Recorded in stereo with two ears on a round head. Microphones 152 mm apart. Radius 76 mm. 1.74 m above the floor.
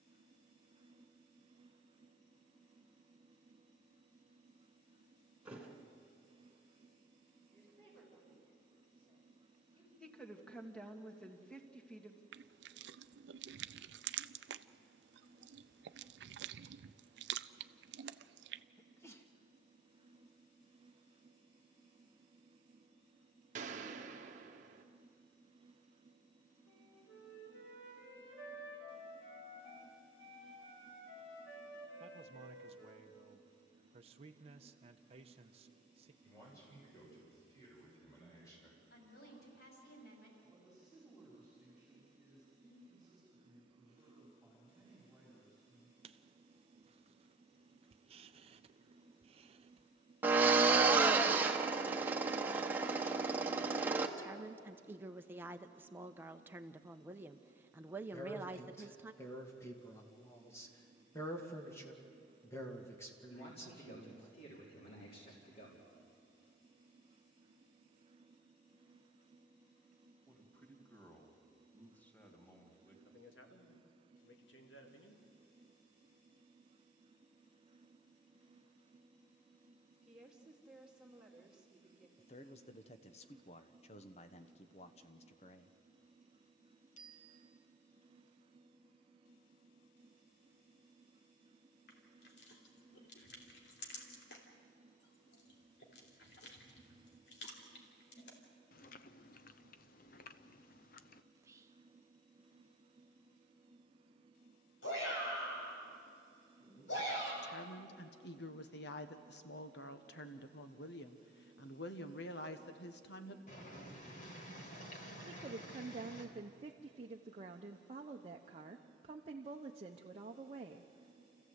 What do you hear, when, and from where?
5.5 s a thud: 10° right (ahead or behind), 3 m
7.5 s a woman speaking: 10° left (ahead or behind), 7 m
10.0 s a woman speaking: 5° left (ahead or behind), 1.9 m
12.3 s crushing: 75° right (ahead or behind), 0.5 m
18.8 s a sneeze: 15° left (ahead or behind), 1.9 m
23.6 s a gunshot: 45° right (ahead or behind), 1.1 m
26.7 s a flute: 70° left (ahead or behind), 6 m
32.0 s a man speaking: 35° right (ahead or behind), 0.9 m
36.2 s a man speaking: 20° left (ahead or behind), 7 m
38.9 s a woman speaking: 70° left (ahead or behind), 7 m
40.4 s a man speaking: 5° right (ahead or behind), 5 m
46.0 s writing: 35° right (ahead or behind), 0.6 m
50.2 s a drill: 10° right (ahead or behind), 1.6 m
54.2 s a woman speaking: 10° right (ahead or behind), 0.9 m
58.1 s a man speaking: 15° left (ahead or behind), 2 m
63.3 s a man speaking: 60° left (ahead or behind), 3.5 m
70.3 s a man speaking: 10° left (ahead or behind), 2.5 m
73.0 s a man speaking: 70° left (ahead or behind), 2.5 m
80.0 s a woman speaking: 5° right (ahead or behind), 2 m
82.2 s a man speaking: 40° left (ahead or behind), 0.9 m
87.0 s a bicycle bell: 50° left (ahead or behind), 4 m
91.9 s crushing: 65° left (ahead or behind), 3 m
98.7 s chewing: 55° left (ahead or behind), 0.6 m
101.3 s whispering: 15° right (ahead or behind), 0.9 m
104.8 s a shout: 75° left (ahead or behind), 10 m
107.4 s a woman speaking: 70° left (ahead or behind), 1.3 m
113.5 s boiling: 50° left (ahead or behind), 3 m
115.3 s a woman speaking: 35° right (ahead or behind), 0.8 m